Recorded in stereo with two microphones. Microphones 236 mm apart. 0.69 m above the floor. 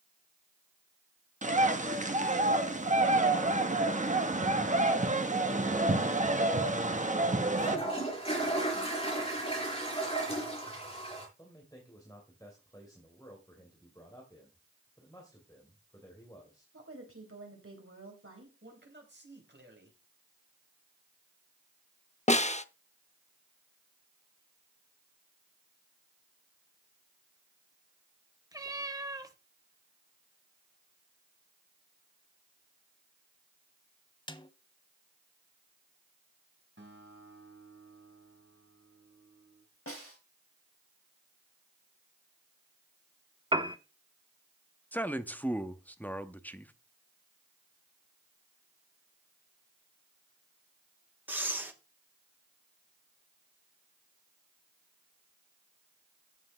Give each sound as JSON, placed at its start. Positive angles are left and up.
{"t": 1.4, "sound": "a bird", "side_deg": -30, "distance_m": 1.0}
{"t": 7.6, "sound": "a toilet flushing", "side_deg": 25, "distance_m": 6.5}
{"t": 11.4, "sound": "a man speaking", "side_deg": 15, "distance_m": 2.5}
{"t": 16.7, "sound": "a woman speaking", "side_deg": -65, "distance_m": 3.5}
{"t": 18.6, "sound": "a man speaking", "side_deg": -50, "distance_m": 3.5}
{"t": 22.3, "sound": "a snare drum", "side_deg": 30, "distance_m": 0.6}
{"t": 28.5, "sound": "a cat meowing", "side_deg": -15, "distance_m": 0.9}
{"t": 34.3, "sound": "a snare drum", "side_deg": 20, "distance_m": 0.8}
{"t": 36.8, "sound": "a guitar", "side_deg": -50, "distance_m": 4.0}
{"t": 39.9, "sound": "a snare drum", "side_deg": 65, "distance_m": 3.0}
{"t": 43.5, "sound": "a piano", "side_deg": -20, "distance_m": 0.8}
{"t": 44.9, "sound": "a man speaking", "side_deg": 5, "distance_m": 0.9}
{"t": 51.3, "sound": "breathing", "side_deg": -5, "distance_m": 1.3}